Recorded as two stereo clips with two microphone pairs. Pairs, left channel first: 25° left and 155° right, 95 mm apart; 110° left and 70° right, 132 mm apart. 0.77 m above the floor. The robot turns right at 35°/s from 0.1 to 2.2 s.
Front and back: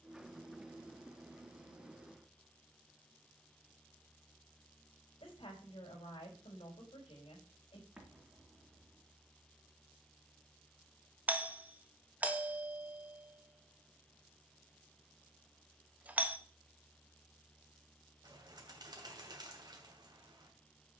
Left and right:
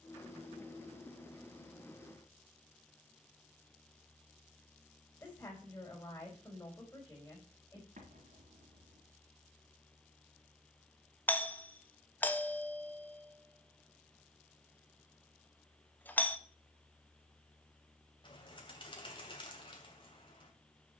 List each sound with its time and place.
5.2 s a woman speaking: 40° left, 4 m
8.0 s an explosion: 80° right, 2.5 m
11.3 s a doorbell: 160° left, 1.0 m
18.2 s a bird: 160° left, 2.5 m